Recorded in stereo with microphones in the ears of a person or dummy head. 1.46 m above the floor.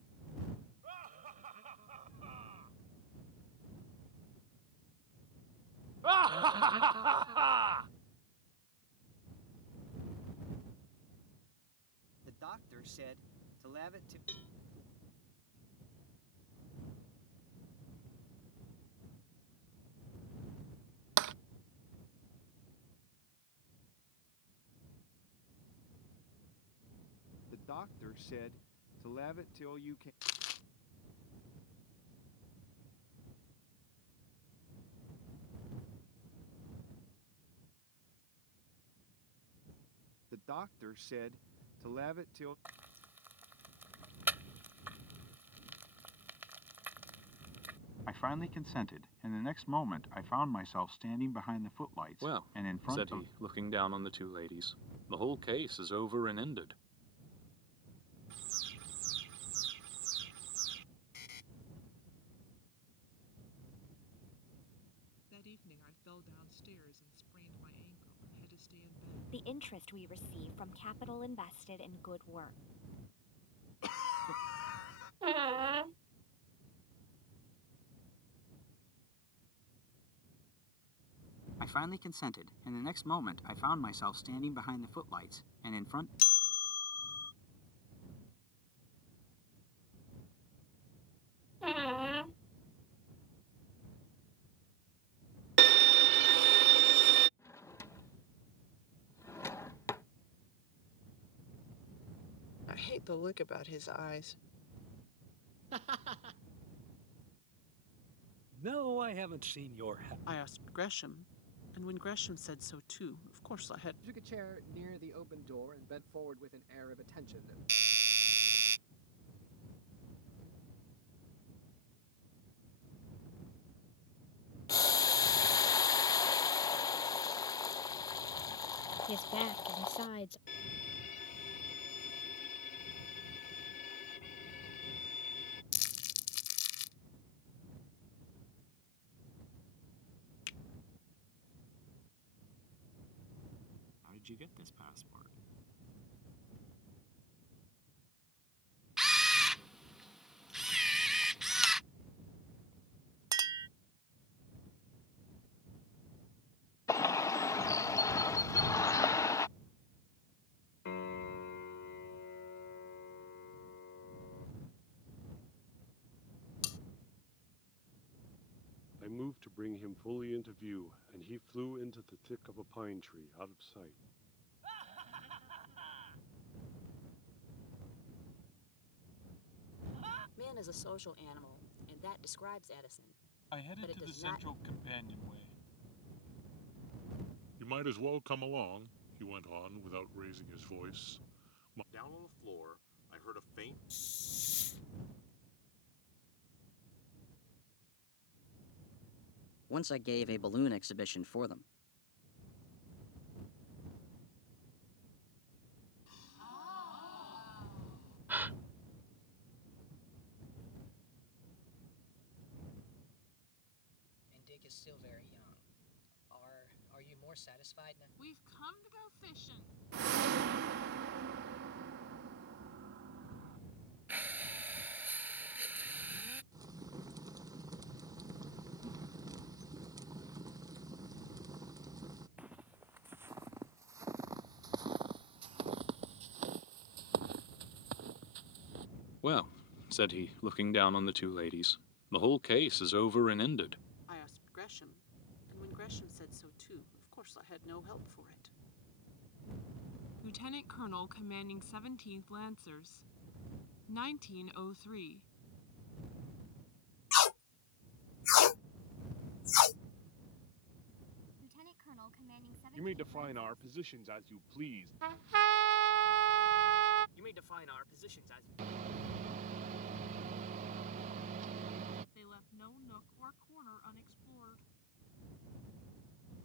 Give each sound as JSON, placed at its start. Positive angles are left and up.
{"t": 0.8, "sound": "laughter", "side_deg": -40}
{"t": 6.0, "sound": "laughter", "side_deg": -20}
{"t": 12.3, "sound": "a man speaking", "side_deg": -60}
{"t": 14.3, "sound": "a cowbell", "side_deg": 10}
{"t": 21.2, "sound": "tapping", "side_deg": -60}
{"t": 27.5, "sound": "a man speaking", "side_deg": 60}
{"t": 30.2, "sound": "crumpling", "side_deg": 65}
{"t": 40.3, "sound": "a man speaking", "side_deg": -55}
{"t": 42.6, "sound": "frying", "side_deg": -5}
{"t": 48.1, "sound": "a man speaking", "side_deg": 5}
{"t": 52.2, "sound": "a man speaking", "side_deg": -20}
{"t": 58.3, "sound": "an alarm", "side_deg": -60}
{"t": 61.1, "sound": "a buzzer", "side_deg": 55}
{"t": 65.3, "sound": "a woman speaking", "side_deg": 55}
{"t": 69.3, "sound": "a woman speaking", "side_deg": 35}
{"t": 73.8, "sound": "a cough", "side_deg": 70}
{"t": 75.2, "sound": "a squeak", "side_deg": -25}
{"t": 81.6, "sound": "a man speaking", "side_deg": 20}
{"t": 86.2, "sound": "a bell", "side_deg": 75}
{"t": 91.6, "sound": "a squeak", "side_deg": -5}
{"t": 95.6, "sound": "a violin", "side_deg": -55}
{"t": 97.4, "sound": "a drawer", "side_deg": 10}
{"t": 102.7, "sound": "a woman speaking", "side_deg": 60}
{"t": 105.7, "sound": "laughter", "side_deg": -35}
{"t": 108.5, "sound": "a man speaking", "side_deg": -40}
{"t": 110.3, "sound": "a woman speaking", "side_deg": 65}
{"t": 114.0, "sound": "a man speaking", "side_deg": -60}
{"t": 117.7, "sound": "a doorbell", "side_deg": -10}
{"t": 124.7, "sound": "boiling", "side_deg": 15}
{"t": 129.1, "sound": "a woman speaking", "side_deg": 25}
{"t": 130.5, "sound": "a violin", "side_deg": 35}
{"t": 135.7, "sound": "crumpling", "side_deg": 70}
{"t": 140.5, "sound": "a finger snap", "side_deg": 65}
{"t": 144.0, "sound": "a man speaking", "side_deg": -35}
{"t": 149.0, "sound": "a camera shutter", "side_deg": 0}
{"t": 153.3, "sound": "a clink", "side_deg": -15}
{"t": 156.9, "sound": "a bird", "side_deg": 15}
{"t": 160.8, "sound": "a piano", "side_deg": 60}
{"t": 166.6, "sound": "cutlery clinking", "side_deg": 85}
{"t": 169.0, "sound": "a man speaking", "side_deg": 0}
{"t": 174.6, "sound": "laughter", "side_deg": -30}
{"t": 180.4, "sound": "a woman speaking", "side_deg": 75}
{"t": 183.5, "sound": "a man speaking", "side_deg": 30}
{"t": 187.6, "sound": "a man speaking", "side_deg": -75}
{"t": 191.9, "sound": "a man speaking", "side_deg": 70}
{"t": 193.9, "sound": "a hiss", "side_deg": 60}
{"t": 199.7, "sound": "a man speaking", "side_deg": 65}
{"t": 206.1, "sound": "a gasp", "side_deg": 80}
{"t": 208.3, "sound": "a gasp", "side_deg": -5}
{"t": 214.3, "sound": "a man speaking", "side_deg": 50}
{"t": 218.2, "sound": "a woman speaking", "side_deg": 85}
{"t": 219.9, "sound": "a whoosh", "side_deg": -55}
{"t": 224.1, "sound": "breathing", "side_deg": -10}
{"t": 226.5, "sound": "a crack", "side_deg": -15}
{"t": 232.4, "sound": "footsteps", "side_deg": -5}
{"t": 239.2, "sound": "a man speaking", "side_deg": 45}
{"t": 244.1, "sound": "a woman speaking", "side_deg": 60}
{"t": 250.2, "sound": "a woman speaking", "side_deg": 80}
{"t": 257.1, "sound": "tape being pulled", "side_deg": 90}
{"t": 261.4, "sound": "a woman speaking", "side_deg": -40}
{"t": 262.8, "sound": "a man speaking", "side_deg": -30}
{"t": 265.0, "sound": "a trumpet", "side_deg": -55}
{"t": 267.2, "sound": "a man speaking", "side_deg": 70}
{"t": 268.6, "sound": "a microwave", "side_deg": -40}
{"t": 272.1, "sound": "a woman speaking", "side_deg": 55}